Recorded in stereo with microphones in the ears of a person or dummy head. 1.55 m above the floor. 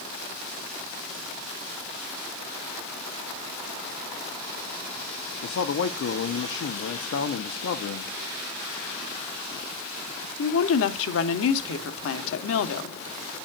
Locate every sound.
5.4 s a man speaking: 50° left (ahead or behind), 0.5 m
10.4 s a woman speaking: 75° left (ahead or behind), 1.0 m